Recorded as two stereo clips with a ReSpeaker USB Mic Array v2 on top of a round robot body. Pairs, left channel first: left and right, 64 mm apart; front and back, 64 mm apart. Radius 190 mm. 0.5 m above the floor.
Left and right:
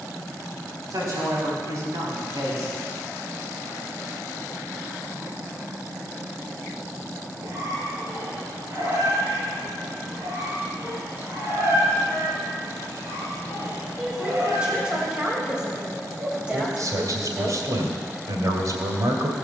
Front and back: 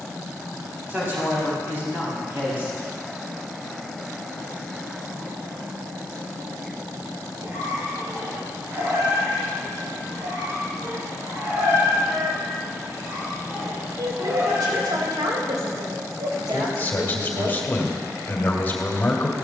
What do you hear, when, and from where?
0.9 s a man speaking: 120° right, 5.5 m
7.4 s a squeak: 135° right, 5.5 m
14.0 s a woman speaking: 165° right, 3.5 m
16.5 s a man speaking: 65° right, 2 m